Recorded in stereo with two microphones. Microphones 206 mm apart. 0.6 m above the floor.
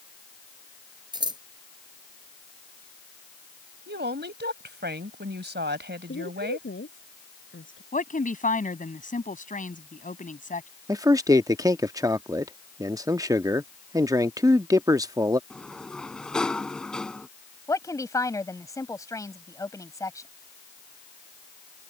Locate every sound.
1.1 s scissors: 20° right (ahead or behind)
3.9 s a woman speaking: 60° right (ahead or behind)
6.1 s a woman speaking: 70° left (ahead or behind)
7.9 s a woman speaking: 40° left (ahead or behind)
10.9 s a man speaking: 15° right (ahead or behind)
15.5 s a sliding door: 5° left (ahead or behind)
17.7 s a woman speaking: 15° left (ahead or behind)